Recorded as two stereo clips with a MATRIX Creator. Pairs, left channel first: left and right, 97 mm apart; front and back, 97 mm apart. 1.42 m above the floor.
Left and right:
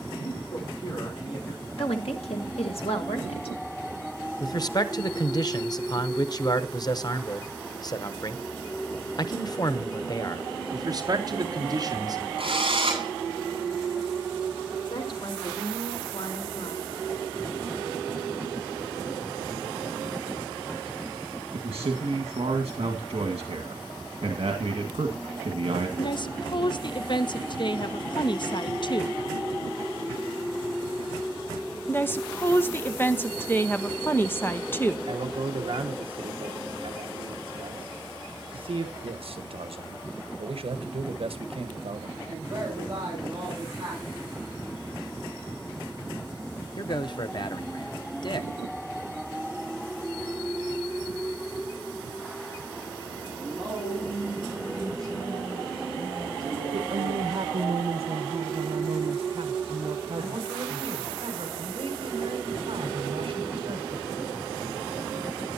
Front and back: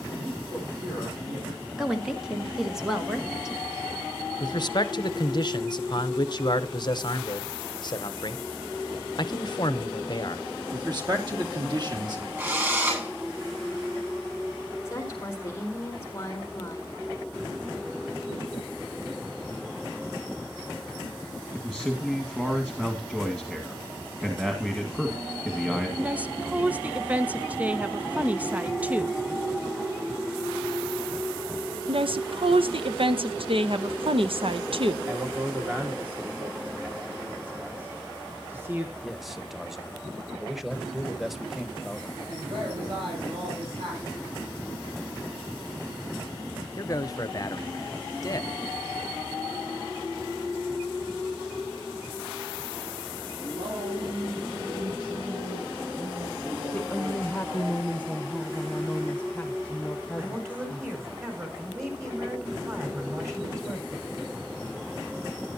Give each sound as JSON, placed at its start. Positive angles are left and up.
{"t": 0.1, "sound": "a man speaking", "azimuth_deg": 110, "distance_m": 4.0}
{"t": 1.8, "sound": "a woman speaking", "azimuth_deg": 95, "distance_m": 1.5}
{"t": 4.4, "sound": "a man speaking", "azimuth_deg": 45, "distance_m": 0.8}
{"t": 10.7, "sound": "a man speaking", "azimuth_deg": -140, "distance_m": 2.5}
{"t": 12.4, "sound": "a drill", "azimuth_deg": -120, "distance_m": 9.5}
{"t": 14.8, "sound": "a woman speaking", "azimuth_deg": 65, "distance_m": 4.5}
{"t": 21.5, "sound": "a man speaking", "azimuth_deg": -95, "distance_m": 1.7}
{"t": 26.0, "sound": "a woman speaking", "azimuth_deg": 110, "distance_m": 0.5}
{"t": 31.9, "sound": "a woman speaking", "azimuth_deg": 160, "distance_m": 0.8}
{"t": 35.0, "sound": "a man speaking", "azimuth_deg": -110, "distance_m": 1.0}
{"t": 39.0, "sound": "a man speaking", "azimuth_deg": -90, "distance_m": 1.1}
{"t": 42.3, "sound": "a woman speaking", "azimuth_deg": -155, "distance_m": 9.0}
{"t": 46.8, "sound": "a man speaking", "azimuth_deg": 55, "distance_m": 0.6}
{"t": 53.4, "sound": "a man speaking", "azimuth_deg": -170, "distance_m": 8.5}
{"t": 56.7, "sound": "a woman speaking", "azimuth_deg": -75, "distance_m": 0.7}
{"t": 60.2, "sound": "a man speaking", "azimuth_deg": -120, "distance_m": 4.5}